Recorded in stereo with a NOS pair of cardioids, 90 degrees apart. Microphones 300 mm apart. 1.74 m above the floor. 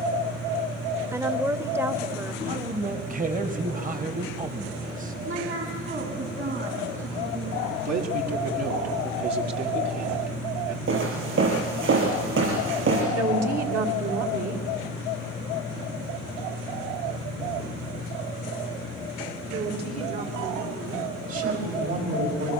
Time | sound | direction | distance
1.1 | a woman speaking | 10° right | 0.8 m
2.5 | a man speaking | 30° right | 1.3 m
5.2 | a woman speaking | 45° right | 2.5 m
7.8 | a man speaking | 70° right | 2.0 m
10.9 | footsteps | 50° right | 7 m
13.1 | a woman speaking | 60° right | 2 m
19.5 | a woman speaking | 70° right | 4.5 m
21.3 | a woman speaking | 60° right | 4.5 m